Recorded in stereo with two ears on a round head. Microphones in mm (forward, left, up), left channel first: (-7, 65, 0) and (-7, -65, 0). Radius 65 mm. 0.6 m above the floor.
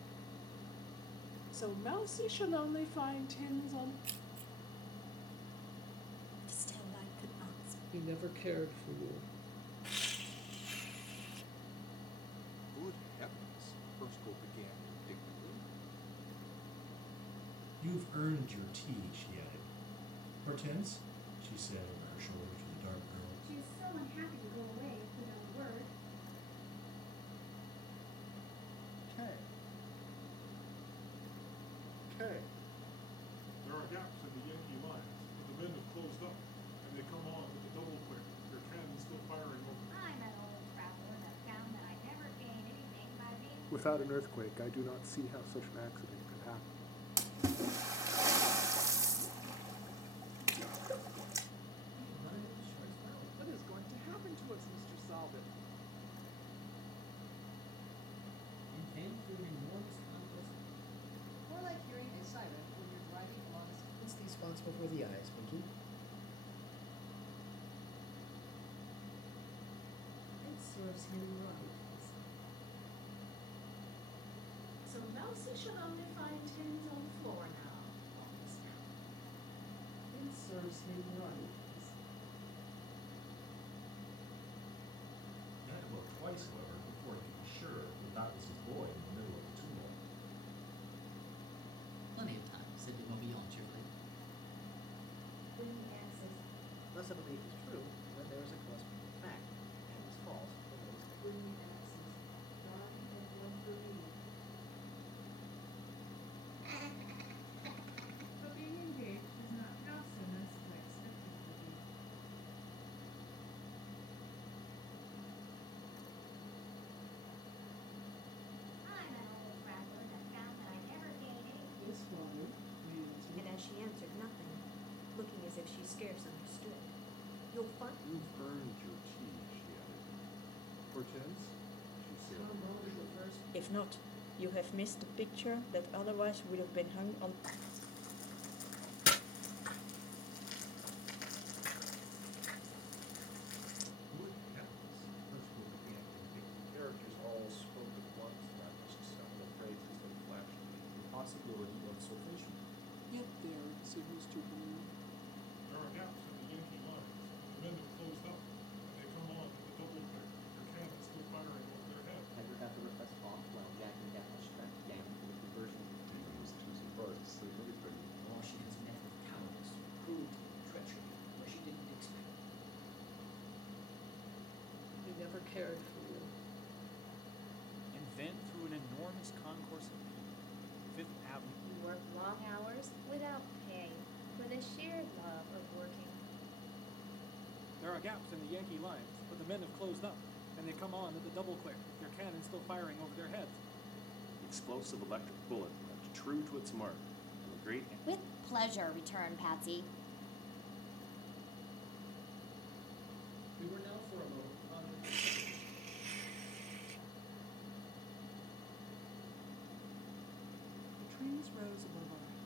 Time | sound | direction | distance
1.5 | a woman speaking | 30° left (ahead or behind) | 1.9 m
4.0 | keys jangling | 40° right (ahead or behind) | 1.0 m
6.4 | a woman speaking | 15° left (ahead or behind) | 1.9 m
7.9 | a woman speaking | 50° right (ahead or behind) | 2.5 m
9.8 | laughter | centre (ahead or behind) | 1.2 m
12.7 | a man speaking | 30° left (ahead or behind) | 1.1 m
17.8 | a man speaking | 60° right (ahead or behind) | 3 m
23.4 | a woman speaking | 60° right (ahead or behind) | 4 m
29.1 | a man speaking | 30° left (ahead or behind) | 0.9 m
32.1 | a man speaking | 55° right (ahead or behind) | 1.3 m
33.6 | a man speaking | 30° left (ahead or behind) | 5 m
39.9 | a woman speaking | 60° right (ahead or behind) | 4 m
43.7 | a man speaking | 15° left (ahead or behind) | 0.6 m
47.2 | a splash | 20° right (ahead or behind) | 1.5 m
52.0 | a man speaking | 80° right | 6 m
53.4 | a woman speaking | 40° right (ahead or behind) | 0.9 m
58.7 | a man speaking | 55° right (ahead or behind) | 3 m
61.5 | a woman speaking | 25° right (ahead or behind) | 3.5 m
64.0 | a man speaking | 65° left (ahead or behind) | 3.5 m
70.4 | a woman speaking | 60° left (ahead or behind) | 5 m
74.9 | a woman speaking | 80° right | 8 m
80.1 | a woman speaking | 25° left (ahead or behind) | 3.5 m
85.7 | a man speaking | 40° right (ahead or behind) | 5 m
92.2 | a man speaking | 60° right (ahead or behind) | 2.5 m
95.6 | a woman speaking | 70° right (ahead or behind) | 3 m
96.9 | a man speaking | 10° left (ahead or behind) | 2 m
101.2 | a woman speaking | 35° left (ahead or behind) | 6 m
106.6 | laughter | 80° right | 8 m
108.4 | a woman speaking | 70° left (ahead or behind) | 3 m
118.8 | a woman speaking | 80° right | 5.5 m
121.8 | a woman speaking | 60° right (ahead or behind) | 5.5 m
123.4 | a woman speaking | 5° right (ahead or behind) | 2 m
128.0 | a man speaking | 15° left (ahead or behind) | 1.2 m
132.2 | a woman speaking | 65° right (ahead or behind) | 4.5 m
133.5 | a woman speaking | 45° left (ahead or behind) | 0.8 m
137.4 | frying | 65° left (ahead or behind) | 6.5 m
144.1 | a man speaking | 65° right (ahead or behind) | 7 m
146.5 | a man speaking | 50° right (ahead or behind) | 3 m
151.0 | a man speaking | 30° right (ahead or behind) | 3 m
153.1 | a woman speaking | 35° right (ahead or behind) | 0.8 m
155.7 | a man speaking | 45° left (ahead or behind) | 4.5 m
162.3 | a man speaking | 50° right (ahead or behind) | 1.2 m
166.1 | a man speaking | 30° right (ahead or behind) | 3.5 m
168.2 | a man speaking | 35° left (ahead or behind) | 7 m
175.1 | a woman speaking | 10° right (ahead or behind) | 2.5 m
177.9 | a man speaking | centre (ahead or behind) | 0.7 m
181.6 | a woman speaking | 65° right (ahead or behind) | 1.8 m
187.8 | a man speaking | 10° right (ahead or behind) | 0.9 m
194.4 | a man speaking | centre (ahead or behind) | 1.3 m
198.1 | a woman speaking | 40° left (ahead or behind) | 0.8 m
203.6 | a man speaking | 65° right (ahead or behind) | 6 m
205.0 | laughter | 50° right (ahead or behind) | 0.8 m
211.0 | a woman speaking | 35° right (ahead or behind) | 1.4 m